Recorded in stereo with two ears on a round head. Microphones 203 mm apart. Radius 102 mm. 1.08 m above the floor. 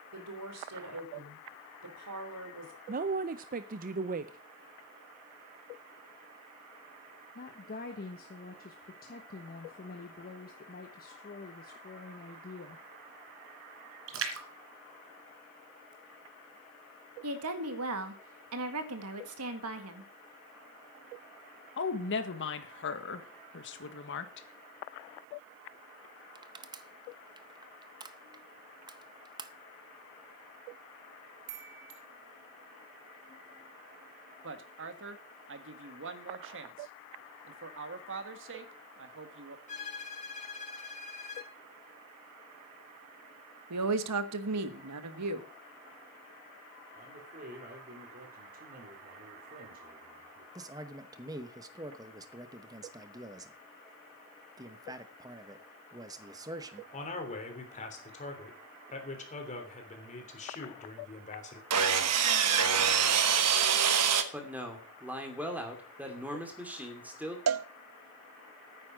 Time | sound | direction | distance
0.1 | a woman speaking | 85° right | 3 m
2.9 | a man speaking | 40° right (ahead or behind) | 0.5 m
7.3 | a woman speaking | 40° left (ahead or behind) | 1.1 m
14.1 | a splash | 60° right (ahead or behind) | 2.5 m
17.2 | a woman speaking | 70° right (ahead or behind) | 1.9 m
21.8 | a woman speaking | 55° left (ahead or behind) | 1.6 m
26.4 | crushing | 20° right (ahead or behind) | 0.6 m
31.5 | a chime | 55° right (ahead or behind) | 1.5 m
34.4 | a woman speaking | 60° right (ahead or behind) | 1.5 m
39.7 | a violin | 30° left (ahead or behind) | 2.5 m
43.7 | a woman speaking | 80° right | 1.2 m
46.9 | a man speaking | 40° right (ahead or behind) | 4 m
50.5 | a man speaking | 15° right (ahead or behind) | 0.9 m
56.9 | a man speaking | 35° left (ahead or behind) | 3.5 m
61.7 | sawing | 75° right (ahead or behind) | 1.3 m
64.3 | a man speaking | 5° right (ahead or behind) | 2.5 m
67.5 | a cowbell | 70° right (ahead or behind) | 0.6 m